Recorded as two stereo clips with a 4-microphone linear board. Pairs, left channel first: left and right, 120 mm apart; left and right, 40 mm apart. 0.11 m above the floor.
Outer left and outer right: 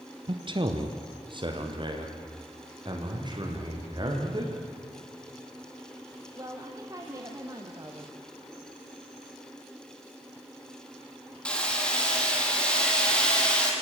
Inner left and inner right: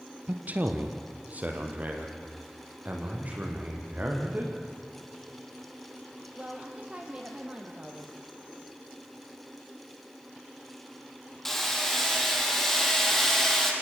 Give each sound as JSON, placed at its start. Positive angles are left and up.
{"t": 0.3, "sound": "a man speaking", "side_deg": -45, "distance_m": 2.0}
{"t": 6.3, "sound": "a woman speaking", "side_deg": -30, "distance_m": 3.5}
{"t": 11.4, "sound": "hammering", "side_deg": 10, "distance_m": 3.5}